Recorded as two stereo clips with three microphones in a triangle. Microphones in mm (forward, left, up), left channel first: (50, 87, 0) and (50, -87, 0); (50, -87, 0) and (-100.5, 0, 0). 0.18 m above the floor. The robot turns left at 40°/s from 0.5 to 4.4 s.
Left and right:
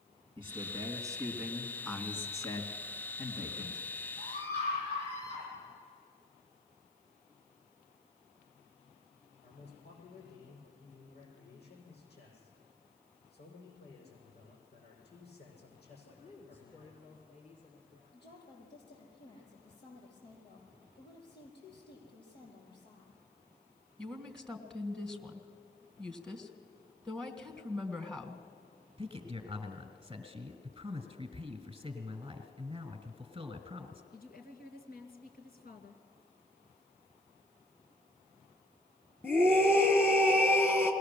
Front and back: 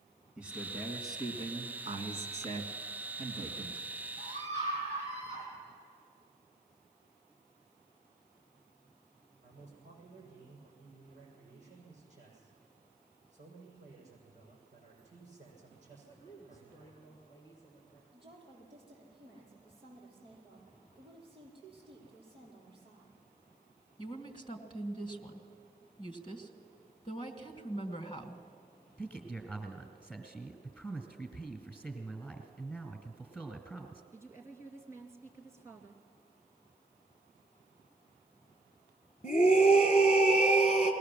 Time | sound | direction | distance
0.4 | a man speaking | 130° right | 2 m
4.2 | a scream | 115° left | 8 m
9.4 | a man speaking | 105° left | 7.5 m
16.1 | a woman speaking | 40° left | 3.5 m
18.1 | a woman speaking | 90° left | 7 m
24.0 | a woman speaking | 5° left | 1.7 m
29.0 | a man speaking | 105° right | 1.8 m
34.1 | a woman speaking | 80° left | 2.5 m
39.2 | a scream | 15° left | 2.5 m